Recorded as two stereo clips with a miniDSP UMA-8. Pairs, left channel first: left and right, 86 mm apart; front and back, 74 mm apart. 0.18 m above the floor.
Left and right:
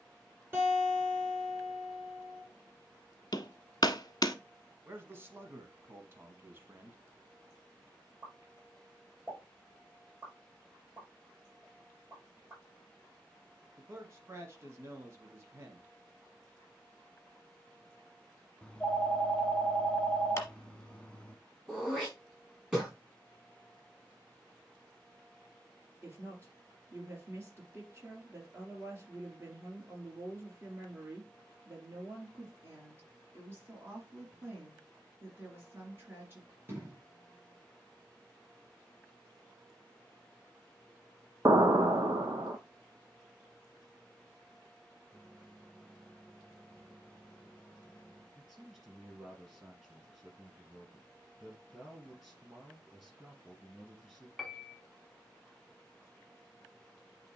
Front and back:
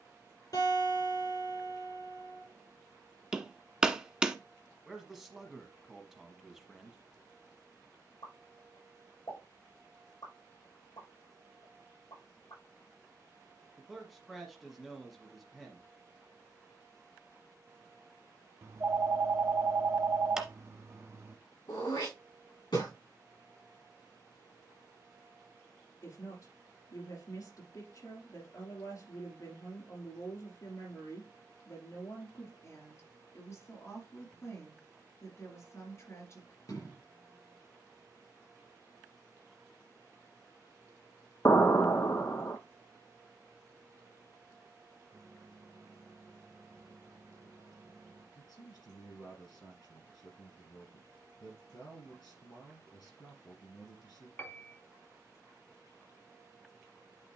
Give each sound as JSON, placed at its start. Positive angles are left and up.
{"t": 0.5, "sound": "a guitar", "azimuth_deg": -30, "distance_m": 6.0}
{"t": 3.3, "sound": "hammering", "azimuth_deg": 105, "distance_m": 0.6}
{"t": 4.8, "sound": "a man speaking", "azimuth_deg": -95, "distance_m": 1.1}
{"t": 8.2, "sound": "a pop", "azimuth_deg": -20, "distance_m": 5.5}
{"t": 13.8, "sound": "a man speaking", "azimuth_deg": -90, "distance_m": 1.2}
{"t": 18.6, "sound": "a phone ringing", "azimuth_deg": 160, "distance_m": 0.9}
{"t": 20.4, "sound": "a clap", "azimuth_deg": 105, "distance_m": 1.2}
{"t": 21.7, "sound": "throat clearing", "azimuth_deg": -10, "distance_m": 4.5}
{"t": 26.0, "sound": "a woman speaking", "azimuth_deg": -30, "distance_m": 3.0}
{"t": 32.6, "sound": "a woman speaking", "azimuth_deg": -35, "distance_m": 2.5}
{"t": 36.7, "sound": "an explosion", "azimuth_deg": -30, "distance_m": 5.0}
{"t": 41.5, "sound": "an explosion", "azimuth_deg": -45, "distance_m": 0.6}
{"t": 45.1, "sound": "a microwave", "azimuth_deg": 170, "distance_m": 1.6}
{"t": 48.4, "sound": "a man speaking", "azimuth_deg": -5, "distance_m": 3.5}
{"t": 54.4, "sound": "a piano", "azimuth_deg": 15, "distance_m": 0.8}